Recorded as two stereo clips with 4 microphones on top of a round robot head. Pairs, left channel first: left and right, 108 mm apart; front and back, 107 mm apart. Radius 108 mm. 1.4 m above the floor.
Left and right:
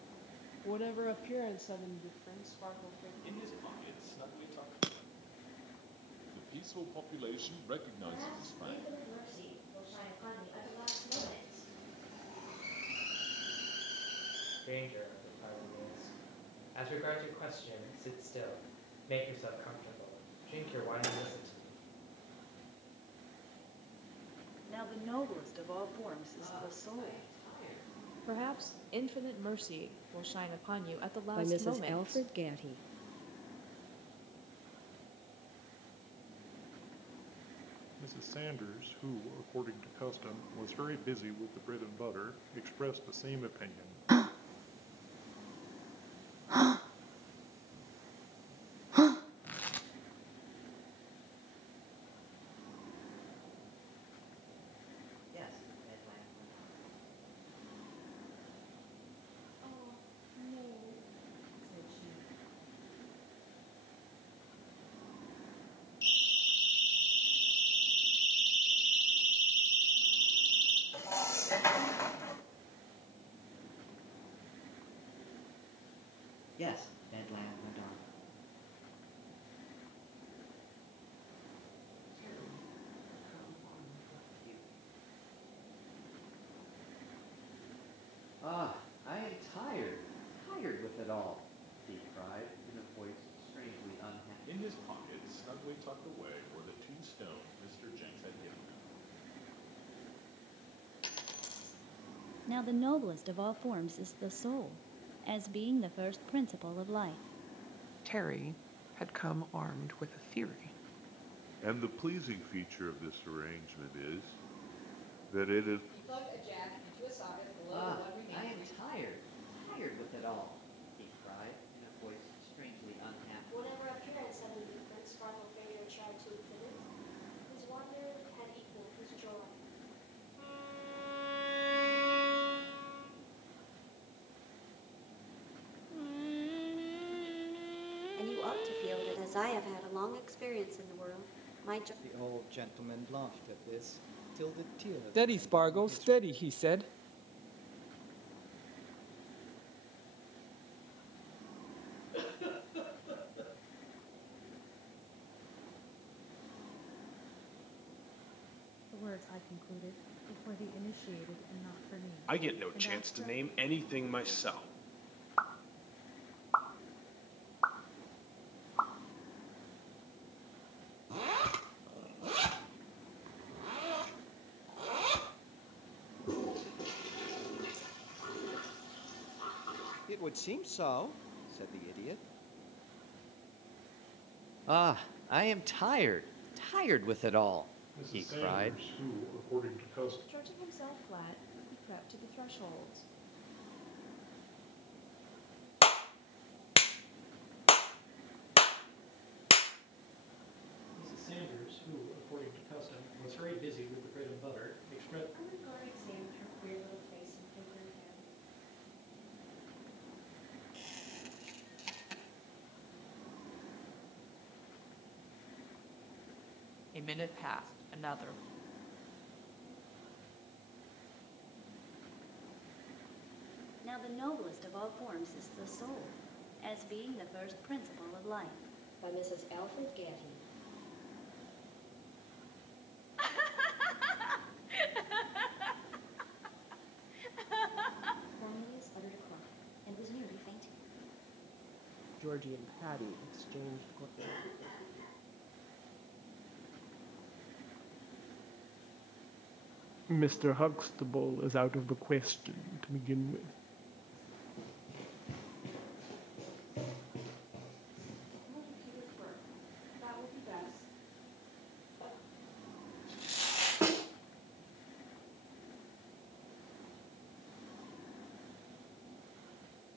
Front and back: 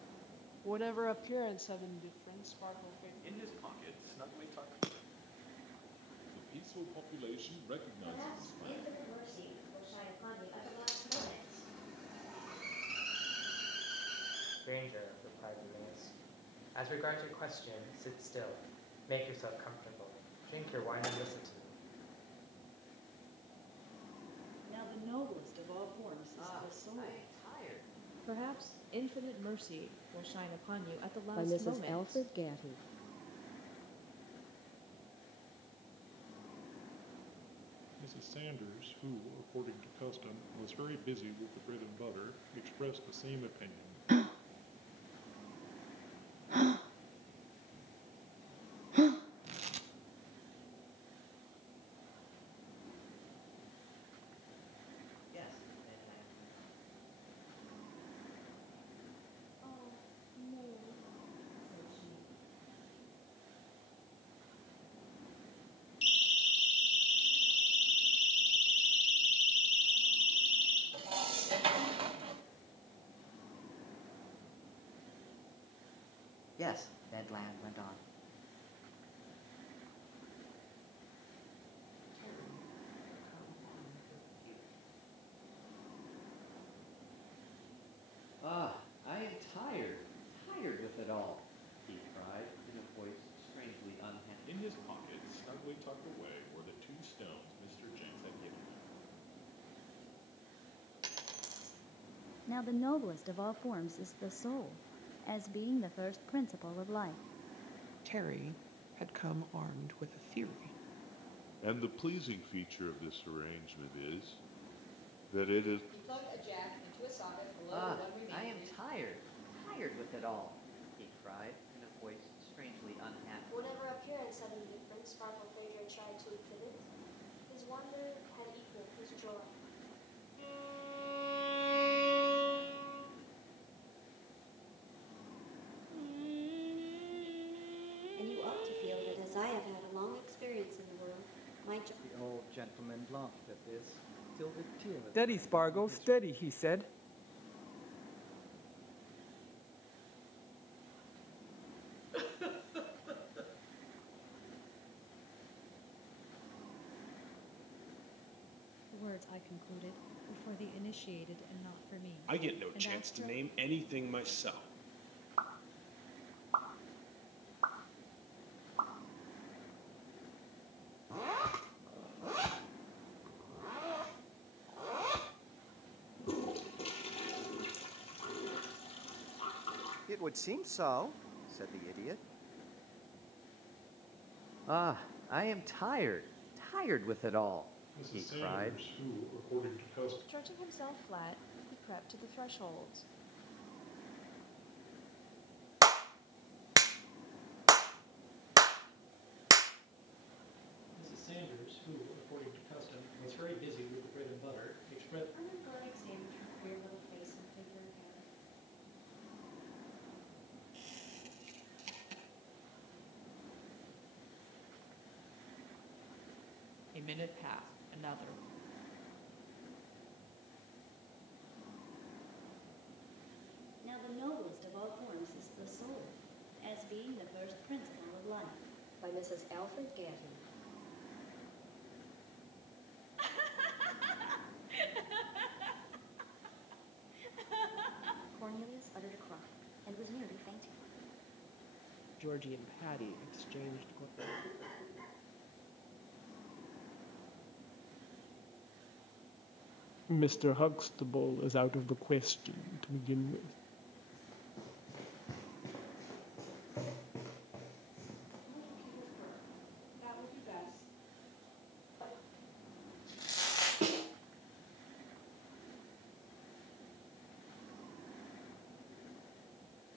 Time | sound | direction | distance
0.6 | a woman speaking | 120° left | 0.6 m
3.2 | a man speaking | 105° left | 4.5 m
4.8 | breaking glass | 115° right | 0.6 m
6.3 | a man speaking | 135° right | 2 m
8.1 | a woman speaking | 30° left | 6.5 m
10.6 | a hiss | 90° left | 10 m
14.7 | a man speaking | 55° left | 5.5 m
21.0 | a microwave | 85° right | 3 m
24.7 | a woman speaking | 175° left | 4.5 m
26.4 | a man speaking | 70° left | 4.5 m
28.3 | a woman speaking | 125° right | 1.6 m
31.4 | a woman speaking | 65° right | 0.7 m
38.0 | a man speaking | 155° right | 1.6 m
44.1 | a gasp | 145° right | 0.7 m
49.4 | tearing paper | 165° left | 1.4 m
55.3 | a man speaking | 20° right | 5.5 m
59.6 | a woman speaking | 65° right | 3 m
66.0 | a siren | 25° left | 6.5 m
70.9 | dishes clattering | 150° left | 0.9 m
76.6 | a man speaking | 60° left | 3 m
82.1 | a woman speaking | 35° left | 6.5 m
88.4 | a man speaking | 20° left | 2.5 m
94.5 | a man speaking | 35° right | 3 m
101.0 | a dropped coin | 130° left | 2.5 m
102.5 | a woman speaking | 60° right | 0.6 m
108.0 | a woman speaking | 170° left | 1.1 m
111.6 | a man speaking | 25° right | 0.8 m
115.9 | a woman speaking | 35° left | 6.5 m
117.7 | a man speaking | 105° left | 2.5 m
123.5 | a woman speaking | 50° left | 6.5 m
130.4 | a violin | 20° left | 9.5 m
135.9 | singing | straight behind | 1.1 m
138.2 | a woman speaking | 175° right | 5 m
142.0 | a man speaking | 100° right | 1.5 m
145.2 | a man speaking | 65° right | 0.6 m
152.1 | a giggle | 90° left | 6 m
158.9 | a woman speaking | 20° left | 1.2 m
162.3 | a man speaking | 170° left | 1.7 m
165.4 | a pop | 170° left | 1.3 m
171.1 | a zipper | 105° right | 1.3 m
176.2 | a toilet flushing | 30° left | 3 m
180.1 | a man speaking | 115° left | 0.6 m
184.7 | a man speaking | 105° right | 0.7 m
187.9 | a man speaking | 10° right | 6.5 m
190.3 | a woman speaking | 45° left | 1.5 m
195.8 | a clap | 120° left | 0.8 m
201.0 | a man speaking | 10° left | 9.5 m
205.3 | a woman speaking | 20° left | 8.5 m
210.7 | a squeak | 175° right | 5 m
216.9 | a woman speaking | straight behind | 2.0 m
223.8 | a woman speaking | straight behind | 5 m
229.0 | a woman speaking | 120° left | 5.5 m
233.2 | laughter | 170° left | 2.5 m
238.3 | a woman speaking | 110° left | 3.5 m
242.2 | a woman speaking | 25° right | 0.8 m
244.2 | a cough | 80° left | 5 m
250.1 | a woman speaking | 15° right | 0.6 m
254.1 | running footsteps | 50° left | 7.5 m
258.5 | a woman speaking | 25° right | 6 m
262.0 | crumpling | 50° left | 8 m
263.8 | a snare drum | 160° right | 4.5 m